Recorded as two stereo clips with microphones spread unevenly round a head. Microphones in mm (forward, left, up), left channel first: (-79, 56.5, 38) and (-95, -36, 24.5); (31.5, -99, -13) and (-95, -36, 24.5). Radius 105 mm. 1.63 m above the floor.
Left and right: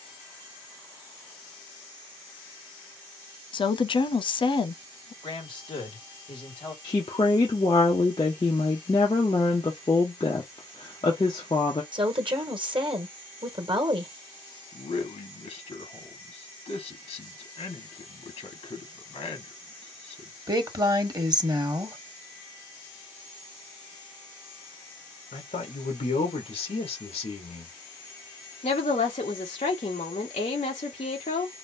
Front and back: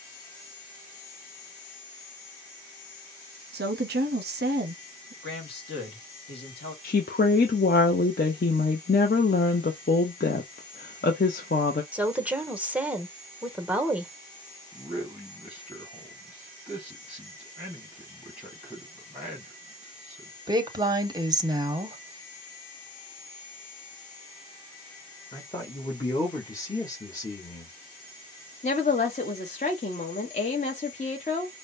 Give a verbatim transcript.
So the journal said. Ram stood, his intelligence. He prayed wildly that he might never learn the full depth of his father. So the journal said, with a bowie. Really, Mister Holmes, this exceeds anything which I could have imagined. Said Big Blind is now. I thought you would be over to see us this evening. Nevertheless, it was a striking moment, eh, Messer Pietro?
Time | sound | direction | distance
3.5 | a woman speaking | 115° left | 0.6 m
5.2 | a man speaking | 15° left | 1.7 m
6.8 | a woman speaking | 25° left | 0.5 m
11.9 | a woman speaking | 130° right | 1.3 m
14.7 | a man speaking | 70° left | 1.2 m
20.5 | a woman speaking | 150° right | 1.2 m
25.3 | a man speaking | 50° left | 1.1 m
28.6 | a woman speaking | 35° left | 0.9 m